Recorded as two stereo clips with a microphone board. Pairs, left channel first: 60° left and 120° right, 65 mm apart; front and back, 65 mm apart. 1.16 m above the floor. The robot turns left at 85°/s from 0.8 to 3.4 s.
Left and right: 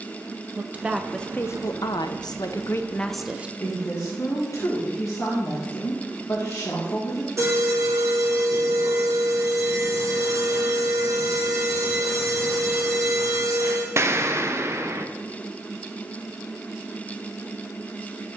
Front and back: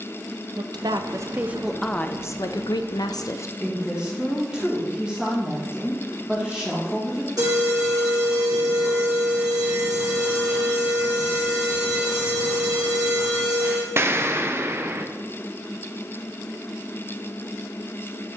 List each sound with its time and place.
0.6 s a woman speaking: 170° left, 0.6 m; by 3.5 s 50° right, 0.6 m
3.6 s a woman speaking: 100° left, 1.7 m
7.4 s an alarm: 165° right, 3 m
14.0 s an explosion: 145° right, 0.5 m